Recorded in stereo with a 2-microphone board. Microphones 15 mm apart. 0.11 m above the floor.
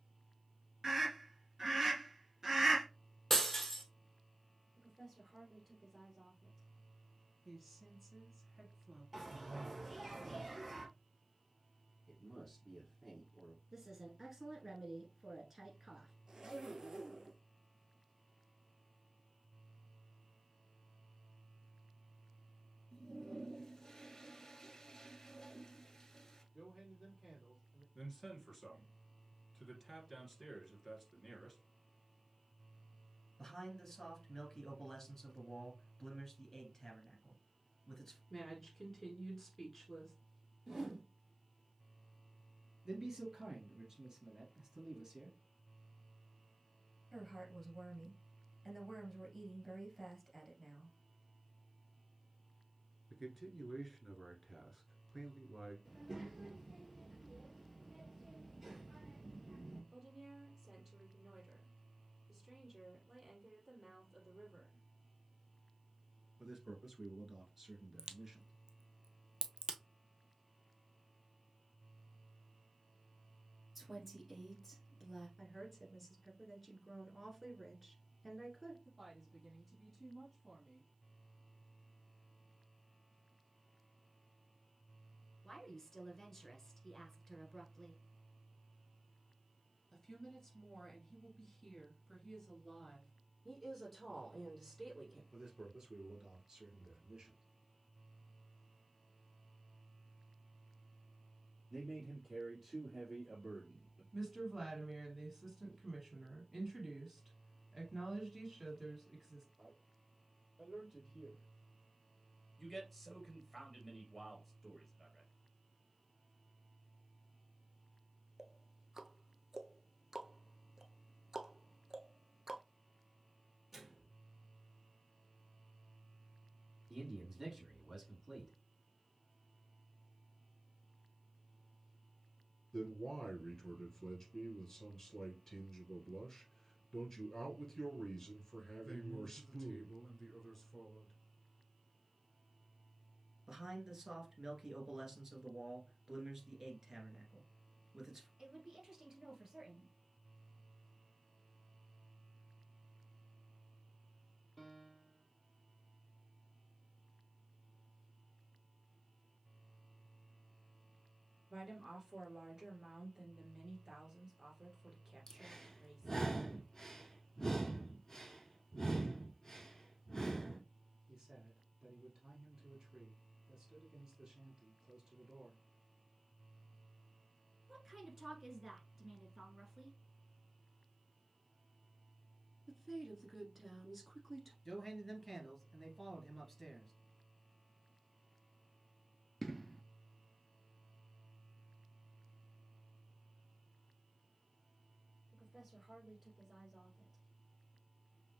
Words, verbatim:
The professor hardly took his eyes off it. His senses had flown. It must be a feint or... This is an excellent remedy for a tight cough. Go hand them candles. Then send for some. To the tap downstairs, if that's the nearest. Behind the soft, milky opalescence of the wall glimmers the egg tabernacle, with its... Madge continued speechless. Then be so kind, rich Miss Manette, as to leave us here. Her heart was wormy, and the worms were eating very fast at it now. The continuation of our task plainly lied. Baudinière sent to reconnoiter. The stranger lay anchored at the mouth of the river. For this purpose, we will adopt certain definitions. Twenty-eight black. I heard, said Missus Pepper, that you'd grown awfully rich, and I could. The fight is beginning to be too much for me. Why are you still adventurous? He asked her abruptly. A few minutes more, and he will be here, for he is alive. He is a tall and stately king. For this purpose, we will adopt certain definitions. They made him carry too heavy a burden. Mister Vladimir and the assistant commissioner, introduced, acknowledged each other's existence. I, I learned it here. You get so confounded many wild stories about it. The Indian's dictionary was complete. Then why, retorted Fledgeby with some slight tinge of a blush, don't you out with your reason for having your spoon? The table and the others followed. Behind the soft, milky opalescence of the wall glimmers the egg tabernacle, with its... It would be interesting to know for certain. Write him off for a larger amount than the many thousands offered for the capture of the race. He said that he would tie him to a tree that stood against the shanty close to the door. What kind of talk is that? Demanded Thong roughly. The fate of the good town is quickly t- Joe handed them candles, and they followed him upstairs. The professor hardly took his eyes off it.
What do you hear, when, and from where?
0.8 s a scream: 25° right (ahead or behind), 1.8 m
3.3 s breaking glass: 15° left (ahead or behind), 1.1 m
4.8 s a woman speaking: 5° right (ahead or behind), 2.5 m
7.5 s a woman speaking: 10° right (ahead or behind), 1.5 m
9.1 s a bell: 10° right (ahead or behind), 1.3 m
12.1 s a man speaking: 5° left (ahead or behind), 1.5 m
13.7 s a woman speaking: 15° right (ahead or behind), 1.1 m
16.3 s a zipper: 50° right (ahead or behind), 1.0 m
22.9 s a toilet flushing: 40° left (ahead or behind), 1.1 m
26.5 s a man speaking: 15° right (ahead or behind), 3 m
27.9 s a man speaking: 5° right (ahead or behind), 1.6 m
33.4 s a man speaking: 20° left (ahead or behind), 1.7 m
38.3 s a woman speaking: 5° left (ahead or behind), 1.6 m
40.7 s a whoosh: 35° right (ahead or behind), 2 m
42.9 s a man speaking: 45° right (ahead or behind), 2 m
47.1 s a woman speaking: 10° left (ahead or behind), 2.0 m
53.1 s a man speaking: 10° left (ahead or behind), 1.2 m
55.9 s a child speaking: 25° right (ahead or behind), 2 m
59.9 s a woman speaking: 25° right (ahead or behind), 3.5 m
66.4 s a man speaking: 30° right (ahead or behind), 1.2 m
68.0 s a crack: 70° right (ahead or behind), 0.5 m
73.8 s a woman speaking: centre (ahead or behind), 1.3 m
75.4 s a woman speaking: centre (ahead or behind), 1.6 m
78.8 s a woman speaking: centre (ahead or behind), 3 m
85.4 s a woman speaking: 20° left (ahead or behind), 1.4 m
89.9 s a woman speaking: 20° left (ahead or behind), 1.7 m
93.5 s a woman speaking: 5° left (ahead or behind), 3.5 m
95.3 s a man speaking: 50° right (ahead or behind), 1.6 m
101.7 s a man speaking: 15° right (ahead or behind), 2.5 m
104.1 s a woman speaking: 25° right (ahead or behind), 2.5 m
109.6 s a man speaking: 30° right (ahead or behind), 2.5 m
112.6 s a man speaking: 10° left (ahead or behind), 2 m
118.4 s ticking: 35° right (ahead or behind), 0.5 m
123.7 s a microwave: 5° right (ahead or behind), 2.5 m
126.9 s a man speaking: 20° right (ahead or behind), 3.5 m
132.7 s a man speaking: 20° left (ahead or behind), 1.5 m
138.8 s a man speaking: 25° left (ahead or behind), 1.2 m
143.5 s a man speaking: 35° right (ahead or behind), 1.4 m
148.4 s a woman speaking: 45° right (ahead or behind), 2.0 m
154.6 s a piano: 5° left (ahead or behind), 1.1 m
161.5 s a woman speaking: 40° right (ahead or behind), 1.9 m
165.3 s breathing: 30° left (ahead or behind), 1.8 m
171.1 s a man speaking: 45° right (ahead or behind), 1.6 m
177.7 s a woman speaking: 20° right (ahead or behind), 1.5 m
182.7 s a woman speaking: 5° right (ahead or behind), 1.2 m
184.7 s a man speaking: 15° left (ahead or behind), 1.9 m
189.4 s an explosion: 10° left (ahead or behind), 0.6 m
195.3 s a woman speaking: 10° right (ahead or behind), 3 m